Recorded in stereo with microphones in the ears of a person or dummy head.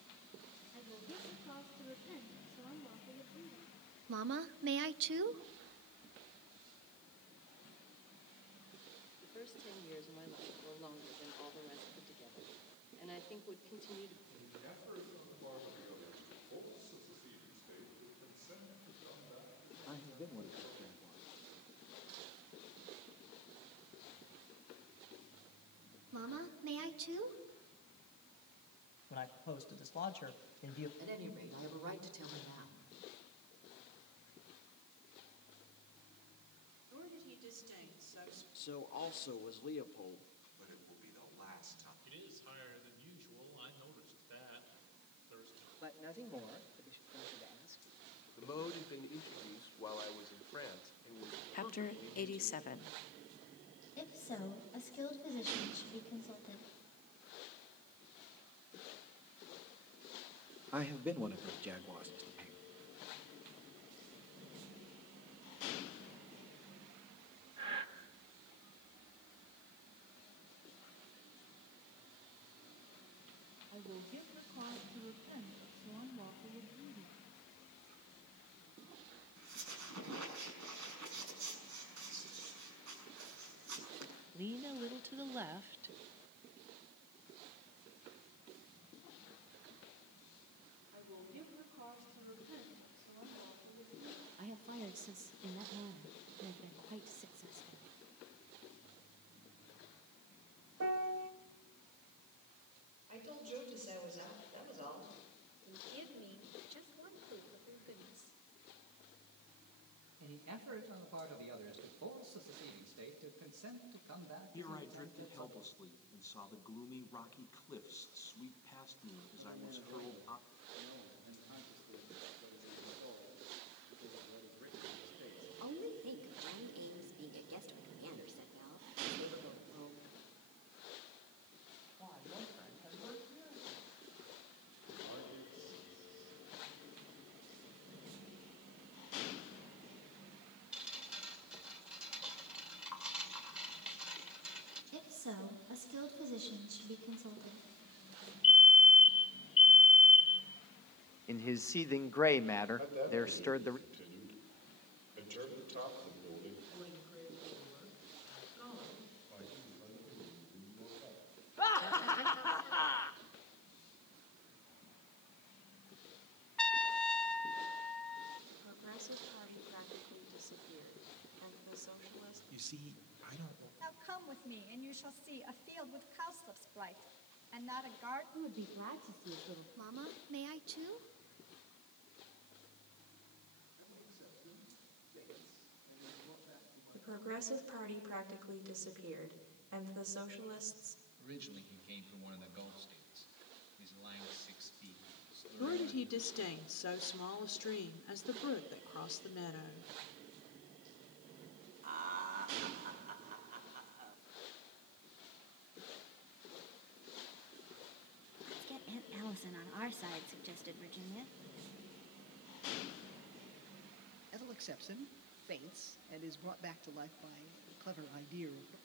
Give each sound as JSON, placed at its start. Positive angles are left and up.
{"t": 0.7, "sound": "a woman speaking", "side_deg": -5, "distance_m": 3.5}
{"t": 4.1, "sound": "a woman speaking", "side_deg": -55, "distance_m": 0.7}
{"t": 9.2, "sound": "a woman speaking", "side_deg": 5, "distance_m": 3.5}
{"t": 14.3, "sound": "a man speaking", "side_deg": -70, "distance_m": 7.0}
{"t": 19.9, "sound": "a man speaking", "side_deg": 5, "distance_m": 0.7}
{"t": 26.1, "sound": "a woman speaking", "side_deg": -70, "distance_m": 2.5}
{"t": 29.1, "sound": "a man speaking", "side_deg": 35, "distance_m": 1.2}
{"t": 31.0, "sound": "a woman speaking", "side_deg": -70, "distance_m": 4.0}
{"t": 36.9, "sound": "a woman speaking", "side_deg": -80, "distance_m": 4.5}
{"t": 38.5, "sound": "a man speaking", "side_deg": 50, "distance_m": 0.9}
{"t": 40.6, "sound": "a man speaking", "side_deg": -90, "distance_m": 6.0}
{"t": 42.0, "sound": "a man speaking", "side_deg": -60, "distance_m": 6.0}
{"t": 45.8, "sound": "a man speaking", "side_deg": -10, "distance_m": 3.0}
{"t": 48.4, "sound": "a man speaking", "side_deg": 20, "distance_m": 1.2}
{"t": 51.5, "sound": "a woman speaking", "side_deg": 40, "distance_m": 0.7}
{"t": 54.0, "sound": "a woman speaking", "side_deg": 20, "distance_m": 3.0}
{"t": 60.7, "sound": "a man speaking", "side_deg": -10, "distance_m": 1.0}
{"t": 67.6, "sound": "breathing", "side_deg": -20, "distance_m": 2.0}
{"t": 73.7, "sound": "a woman speaking", "side_deg": -35, "distance_m": 1.8}
{"t": 79.4, "sound": "a squeak", "side_deg": -80, "distance_m": 6.5}
{"t": 84.3, "sound": "a woman speaking", "side_deg": -10, "distance_m": 0.6}
{"t": 90.9, "sound": "a woman speaking", "side_deg": -55, "distance_m": 4.5}
{"t": 94.4, "sound": "a woman speaking", "side_deg": -40, "distance_m": 2.0}
{"t": 100.8, "sound": "a piano", "side_deg": -75, "distance_m": 1.2}
{"t": 103.1, "sound": "a woman speaking", "side_deg": -40, "distance_m": 8.0}
{"t": 105.7, "sound": "a woman speaking", "side_deg": -30, "distance_m": 5.5}
{"t": 110.2, "sound": "a man speaking", "side_deg": -85, "distance_m": 2.5}
{"t": 114.5, "sound": "a man speaking", "side_deg": 10, "distance_m": 2.0}
{"t": 119.4, "sound": "a man speaking", "side_deg": -70, "distance_m": 3.5}
{"t": 125.6, "sound": "a woman speaking", "side_deg": -80, "distance_m": 3.5}
{"t": 132.0, "sound": "a woman speaking", "side_deg": -5, "distance_m": 9.5}
{"t": 134.9, "sound": "a man speaking", "side_deg": -80, "distance_m": 7.5}
{"t": 140.7, "sound": "dripping", "side_deg": -10, "distance_m": 2.5}
{"t": 144.9, "sound": "a woman speaking", "side_deg": -85, "distance_m": 2.5}
{"t": 148.4, "sound": "a fire alarm", "side_deg": 30, "distance_m": 1.1}
{"t": 151.3, "sound": "a man speaking", "side_deg": 10, "distance_m": 0.5}
{"t": 152.8, "sound": "a man speaking", "side_deg": -45, "distance_m": 7.0}
{"t": 156.7, "sound": "a woman speaking", "side_deg": -10, "distance_m": 9.0}
{"t": 159.3, "sound": "a man speaking", "side_deg": -15, "distance_m": 7.5}
{"t": 161.6, "sound": "laughter", "side_deg": 10, "distance_m": 1.3}
{"t": 166.6, "sound": "a trumpet", "side_deg": 0, "distance_m": 0.6}
{"t": 168.5, "sound": "a woman speaking", "side_deg": -75, "distance_m": 2.5}
{"t": 172.5, "sound": "a man speaking", "side_deg": -80, "distance_m": 1.6}
{"t": 173.8, "sound": "a woman speaking", "side_deg": -10, "distance_m": 2.0}
{"t": 178.3, "sound": "a woman speaking", "side_deg": -55, "distance_m": 1.6}
{"t": 179.8, "sound": "a woman speaking", "side_deg": -70, "distance_m": 0.9}
{"t": 183.8, "sound": "a man speaking", "side_deg": -85, "distance_m": 4.5}
{"t": 186.9, "sound": "a woman speaking", "side_deg": -70, "distance_m": 3.5}
{"t": 191.2, "sound": "a man speaking", "side_deg": -50, "distance_m": 7.5}
{"t": 195.6, "sound": "a woman speaking", "side_deg": 65, "distance_m": 0.8}
{"t": 201.8, "sound": "laughter", "side_deg": -45, "distance_m": 1.1}
{"t": 208.4, "sound": "a woman speaking", "side_deg": -10, "distance_m": 1.2}
{"t": 214.3, "sound": "a man speaking", "side_deg": -45, "distance_m": 1.1}